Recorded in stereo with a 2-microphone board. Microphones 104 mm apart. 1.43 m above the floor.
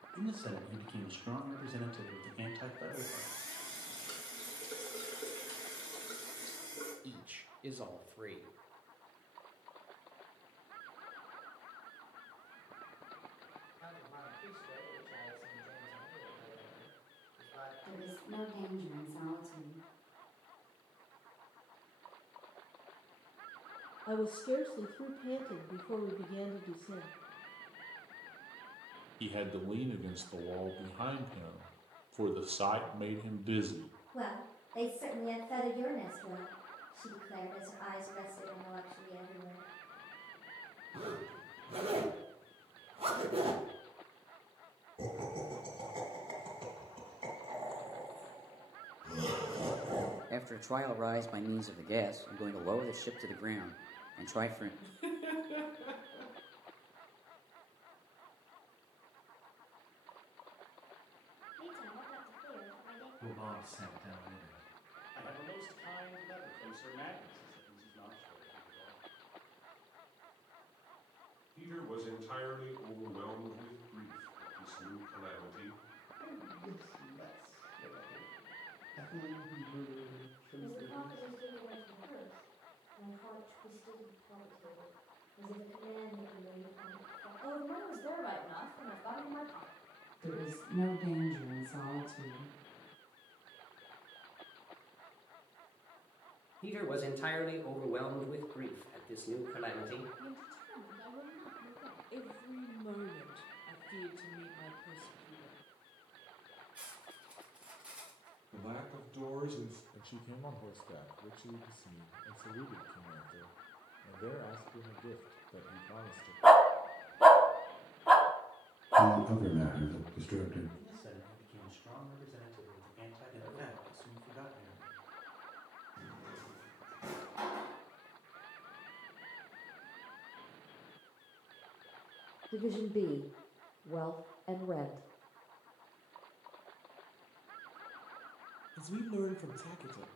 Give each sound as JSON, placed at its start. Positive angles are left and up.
{"t": 0.1, "sound": "a man speaking", "side_deg": -55, "distance_m": 1.6}
{"t": 2.9, "sound": "a running tap", "side_deg": 45, "distance_m": 1.9}
{"t": 7.0, "sound": "a man speaking", "side_deg": -15, "distance_m": 0.9}
{"t": 13.8, "sound": "a man speaking", "side_deg": 50, "distance_m": 3.5}
{"t": 17.9, "sound": "a woman speaking", "side_deg": 65, "distance_m": 3.0}
{"t": 24.1, "sound": "a woman speaking", "side_deg": 50, "distance_m": 0.7}
{"t": 29.2, "sound": "a man speaking", "side_deg": -70, "distance_m": 0.7}
{"t": 34.1, "sound": "a woman speaking", "side_deg": 30, "distance_m": 2.0}
{"t": 40.9, "sound": "a zipper", "side_deg": -70, "distance_m": 1.1}
{"t": 45.0, "sound": "laughter", "side_deg": -60, "distance_m": 2.5}
{"t": 50.3, "sound": "a man speaking", "side_deg": -30, "distance_m": 0.5}
{"t": 54.8, "sound": "laughter", "side_deg": 65, "distance_m": 1.6}
{"t": 61.6, "sound": "a woman speaking", "side_deg": 85, "distance_m": 1.4}
{"t": 63.2, "sound": "a man speaking", "side_deg": -5, "distance_m": 4.5}
{"t": 65.2, "sound": "a man speaking", "side_deg": 40, "distance_m": 2.0}
{"t": 71.5, "sound": "a man speaking", "side_deg": 0, "distance_m": 5.0}
{"t": 76.2, "sound": "a man speaking", "side_deg": 80, "distance_m": 1.5}
{"t": 80.6, "sound": "a woman speaking", "side_deg": 75, "distance_m": 3.5}
{"t": 87.4, "sound": "a woman speaking", "side_deg": 60, "distance_m": 3.5}
{"t": 90.2, "sound": "a woman speaking", "side_deg": 65, "distance_m": 4.0}
{"t": 96.6, "sound": "a man speaking", "side_deg": 20, "distance_m": 1.4}
{"t": 100.2, "sound": "a woman speaking", "side_deg": -75, "distance_m": 1.4}
{"t": 102.1, "sound": "a woman speaking", "side_deg": 55, "distance_m": 1.1}
{"t": 106.8, "sound": "cutlery clinking", "side_deg": -10, "distance_m": 1.7}
{"t": 108.5, "sound": "a man speaking", "side_deg": -60, "distance_m": 1.8}
{"t": 109.9, "sound": "a man speaking", "side_deg": 50, "distance_m": 0.6}
{"t": 116.4, "sound": "a dog barking", "side_deg": 5, "distance_m": 1.4}
{"t": 119.0, "sound": "a man speaking", "side_deg": -10, "distance_m": 4.5}
{"t": 120.7, "sound": "a man speaking", "side_deg": 0, "distance_m": 4.5}
{"t": 123.3, "sound": "a man speaking", "side_deg": -20, "distance_m": 2.5}
{"t": 126.0, "sound": "a drawer", "side_deg": -30, "distance_m": 2.5}
{"t": 132.5, "sound": "a woman speaking", "side_deg": 30, "distance_m": 0.6}
{"t": 138.8, "sound": "a woman speaking", "side_deg": 75, "distance_m": 0.9}